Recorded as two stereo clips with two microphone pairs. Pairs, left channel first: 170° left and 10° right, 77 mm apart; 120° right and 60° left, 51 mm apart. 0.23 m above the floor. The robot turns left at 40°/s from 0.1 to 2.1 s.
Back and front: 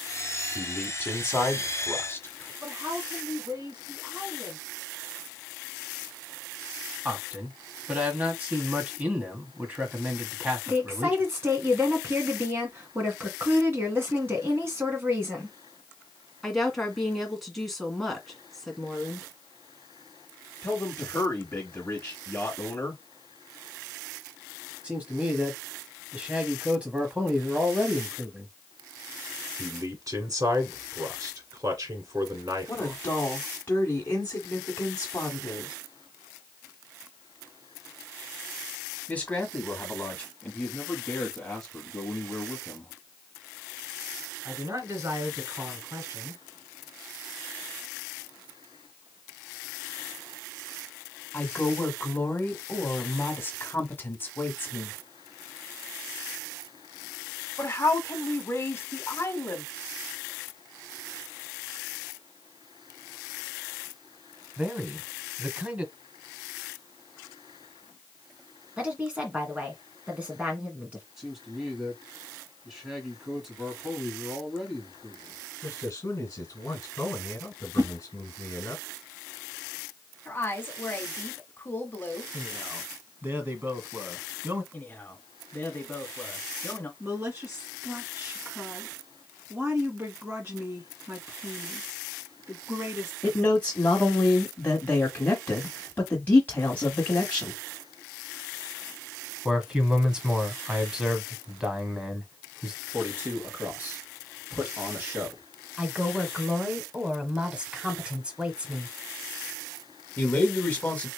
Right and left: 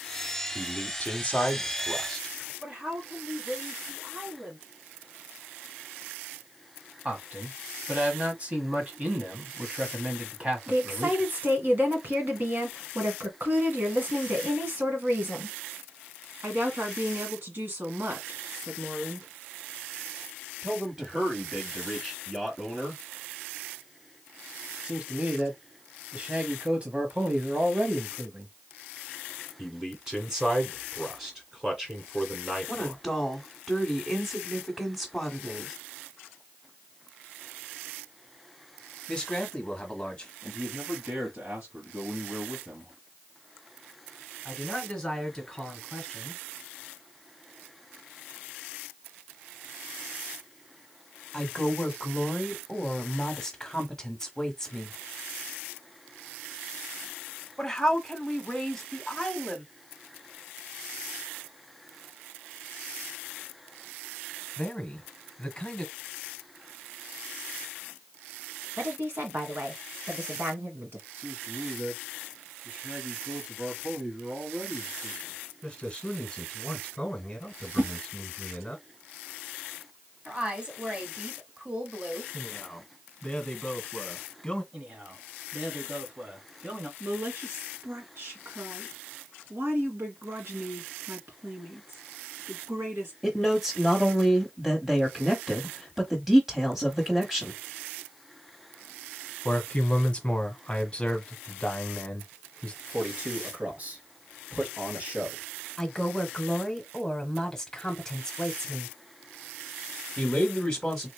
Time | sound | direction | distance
0.6 | a man speaking | 135° right | 1.1 m
2.6 | a woman speaking | 25° left | 1.5 m
7.0 | a man speaking | 40° left | 1.5 m
10.7 | a woman speaking | 35° left | 1.8 m
16.4 | a woman speaking | 80° left | 1.7 m
20.6 | a man speaking | 130° left | 1.3 m
24.8 | a man speaking | 40° left | 1.0 m
29.6 | a man speaking | 15° right | 1.9 m
32.7 | a woman speaking | 150° left | 1.4 m
39.1 | a man speaking | 155° right | 1.6 m
40.4 | a man speaking | 85° left | 1.5 m
44.5 | a man speaking | 25° right | 1.9 m
51.3 | a woman speaking | 175° left | 1.1 m
57.6 | a woman speaking | 170° left | 1.1 m
64.6 | a man speaking | 55° right | 1.3 m
68.8 | a woman speaking | 55° left | 1.8 m
71.2 | a man speaking | 65° left | 1.8 m
75.6 | a man speaking | 170° right | 1.7 m
77.8 | a whoosh | 5° left | 2.5 m
80.2 | a woman speaking | 120° left | 1.6 m
82.3 | a man speaking | 40° right | 1.6 m
84.7 | a man speaking | 110° left | 1.9 m
87.0 | a woman speaking | 45° left | 2.5 m
93.2 | a man speaking | 135° left | 1.1 m
99.5 | a man speaking | 75° right | 1.2 m
102.9 | a man speaking | 30° left | 2.0 m
105.8 | a woman speaking | 55° right | 1.0 m
110.2 | a man speaking | straight behind | 1.2 m